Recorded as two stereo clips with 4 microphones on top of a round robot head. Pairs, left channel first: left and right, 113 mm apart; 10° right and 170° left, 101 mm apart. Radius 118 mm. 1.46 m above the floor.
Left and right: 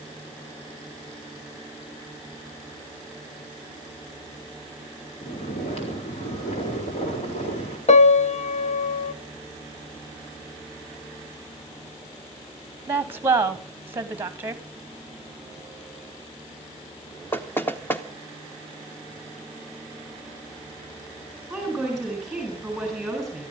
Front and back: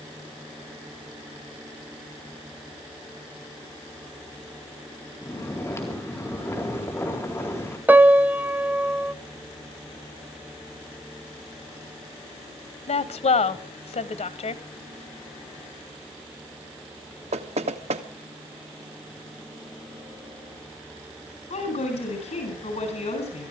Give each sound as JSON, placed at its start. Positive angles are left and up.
{"t": 5.2, "sound": "snoring", "azimuth_deg": 55, "distance_m": 4.0}
{"t": 7.9, "sound": "a piano", "azimuth_deg": 95, "distance_m": 0.8}
{"t": 12.9, "sound": "a woman speaking", "azimuth_deg": -15, "distance_m": 1.4}
{"t": 17.3, "sound": "knocking", "azimuth_deg": 160, "distance_m": 0.9}
{"t": 21.5, "sound": "a woman speaking", "azimuth_deg": 0, "distance_m": 9.0}